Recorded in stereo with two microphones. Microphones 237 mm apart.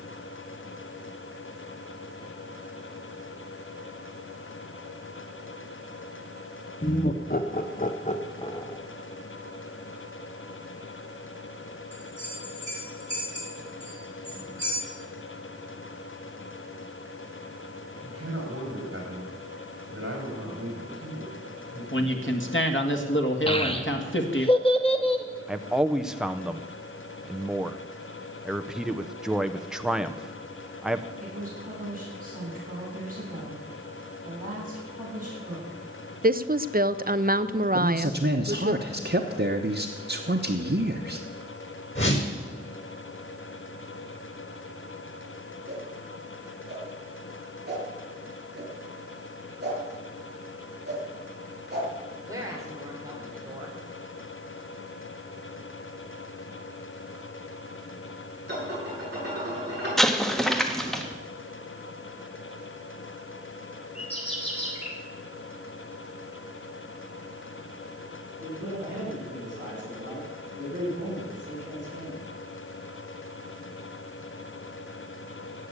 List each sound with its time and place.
6.8 s laughter: 40° left (ahead or behind), 0.8 m; by 8.8 s 20° left (ahead or behind), 1.0 m
11.9 s a bell: 75° left (ahead or behind), 3.5 m
18.0 s a man speaking: 60° right (ahead or behind), 6.5 m
21.9 s a man speaking: 55° left (ahead or behind), 1.7 m
23.5 s a child speaking: 25° left (ahead or behind), 1.5 m
25.5 s a man speaking: centre (ahead or behind), 0.7 m
31.2 s a woman speaking: 35° right (ahead or behind), 8 m
36.2 s a woman speaking: 40° right (ahead or behind), 0.6 m
37.7 s a man speaking: 50° right (ahead or behind), 0.9 m
42.0 s a whoosh: 55° left (ahead or behind), 4.5 m
45.7 s a whoosh: 45° right (ahead or behind), 5 m
52.3 s a woman speaking: 15° right (ahead or behind), 4 m
58.5 s dishes clattering: 45° right (ahead or behind), 9 m
60.0 s an explosion: centre (ahead or behind), 1.2 m
64.0 s a bird: 25° left (ahead or behind), 3.5 m
68.4 s a man speaking: 50° right (ahead or behind), 9 m